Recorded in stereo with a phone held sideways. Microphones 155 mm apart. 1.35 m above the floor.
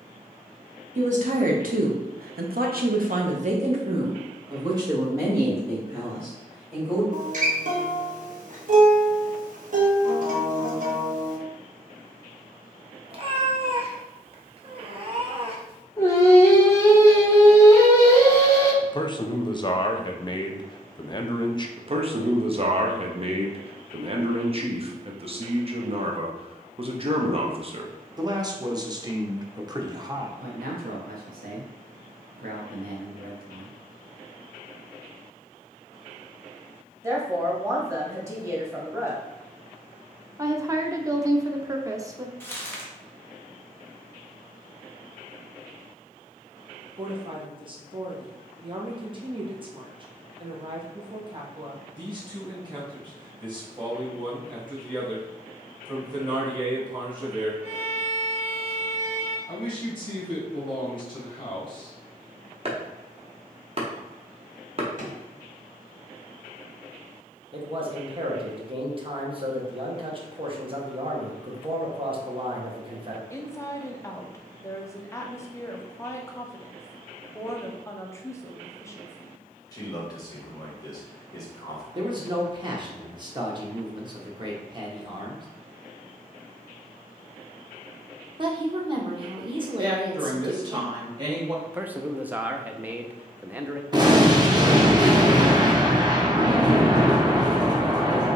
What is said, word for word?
He was tired, too, and thought she would find a vacant room, of which there were many in the big palace, and go... person whom the Tsar had made commander-in-chief, person whom the Tsar had made commander-in-chief at the siege of Narva was a German officer. The last was esteemed a pretty hot. Quite natural, I should say. Growled the man in the red tie. Therefore, one of them had deviated from the road. I have hired a building for the purpose with... Fortified with this authority, the army continued its march and arrived before Capua. These two encounters, is following one after the other, from Thénardier upon Javert. I wish you'd see if it belongs to the house. It was imperative to gain time so that the untouched portions of the army could form across the line of the Confederates. Inside and out, there is an atmosphere of quiet confidence, born of unobtrusive efficiency. She loved to see him like this, his confidence. There was no passion in the stodgy movements of the great paddy arms. But he remembered how easily Yet, during this time, anyone person whom the Tsar had made commander in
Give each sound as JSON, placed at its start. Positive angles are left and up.
{"t": 0.9, "sound": "a woman speaking", "side_deg": -50, "distance_m": 1.2}
{"t": 7.1, "sound": "a guitar", "side_deg": -55, "distance_m": 1.0}
{"t": 13.1, "sound": "a cat meowing", "side_deg": -40, "distance_m": 0.8}
{"t": 16.0, "sound": "singing", "side_deg": 20, "distance_m": 1.1}
{"t": 18.8, "sound": "a man speaking", "side_deg": 30, "distance_m": 0.6}
{"t": 21.8, "sound": "a man speaking", "side_deg": -40, "distance_m": 0.8}
{"t": 28.2, "sound": "a man speaking", "side_deg": -25, "distance_m": 0.8}
{"t": 30.4, "sound": "a man speaking", "side_deg": -70, "distance_m": 1.3}
{"t": 37.0, "sound": "a woman speaking", "side_deg": -20, "distance_m": 1.5}
{"t": 40.4, "sound": "a woman speaking", "side_deg": -20, "distance_m": 0.7}
{"t": 42.4, "sound": "crumpling", "side_deg": 15, "distance_m": 1.1}
{"t": 47.0, "sound": "a woman speaking", "side_deg": -30, "distance_m": 1.1}
{"t": 52.0, "sound": "a man speaking", "side_deg": -30, "distance_m": 1.9}
{"t": 57.6, "sound": "a violin", "side_deg": 50, "distance_m": 1.0}
{"t": 59.5, "sound": "a man speaking", "side_deg": 35, "distance_m": 2.0}
{"t": 62.6, "sound": "chopping", "side_deg": -40, "distance_m": 0.9}
{"t": 65.0, "sound": "a drawer", "side_deg": -60, "distance_m": 1.9}
{"t": 67.5, "sound": "a man speaking", "side_deg": -35, "distance_m": 1.1}
{"t": 73.3, "sound": "a woman speaking", "side_deg": 20, "distance_m": 0.7}
{"t": 79.7, "sound": "a man speaking", "side_deg": 25, "distance_m": 1.5}
{"t": 82.0, "sound": "a man speaking", "side_deg": -30, "distance_m": 0.9}
{"t": 88.4, "sound": "a woman speaking", "side_deg": -35, "distance_m": 1.1}
{"t": 89.8, "sound": "a woman speaking", "side_deg": -30, "distance_m": 1.8}
{"t": 91.7, "sound": "a man speaking", "side_deg": -10, "distance_m": 0.5}
{"t": 93.9, "sound": "an explosion", "side_deg": -30, "distance_m": 0.7}